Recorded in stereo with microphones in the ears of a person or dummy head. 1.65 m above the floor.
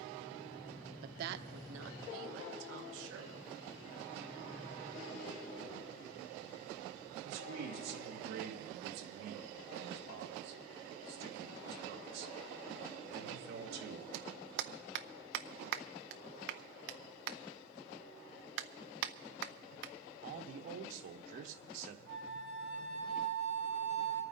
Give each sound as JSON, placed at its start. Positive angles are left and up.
{"t": 1.0, "sound": "a woman speaking", "side_deg": -55, "distance_m": 0.9}
{"t": 7.2, "sound": "a man speaking", "side_deg": -50, "distance_m": 2.5}
{"t": 14.1, "sound": "a clap", "side_deg": -65, "distance_m": 0.6}
{"t": 20.2, "sound": "a man speaking", "side_deg": -60, "distance_m": 1.1}
{"t": 22.1, "sound": "a flute", "side_deg": 70, "distance_m": 3.0}